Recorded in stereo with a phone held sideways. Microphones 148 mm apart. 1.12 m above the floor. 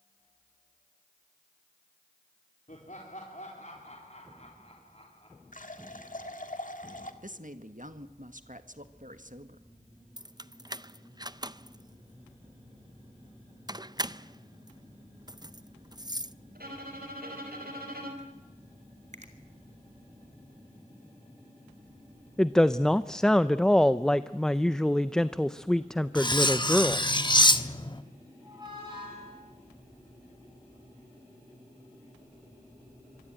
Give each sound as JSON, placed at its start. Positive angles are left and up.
{"t": 2.7, "sound": "laughter", "side_deg": 60, "distance_m": 4.0}
{"t": 5.5, "sound": "a running tap", "side_deg": 60, "distance_m": 1.9}
{"t": 7.2, "sound": "a woman speaking", "side_deg": -60, "distance_m": 1.7}
{"t": 10.2, "sound": "keys jangling", "side_deg": -30, "distance_m": 0.5}
{"t": 16.6, "sound": "a violin", "side_deg": -85, "distance_m": 5.0}
{"t": 19.1, "sound": "a finger snap", "side_deg": -50, "distance_m": 2.5}
{"t": 22.4, "sound": "a woman speaking", "side_deg": 5, "distance_m": 0.5}
{"t": 26.1, "sound": "cutlery clinking", "side_deg": 30, "distance_m": 1.2}
{"t": 28.4, "sound": "a squeak", "side_deg": -30, "distance_m": 10.0}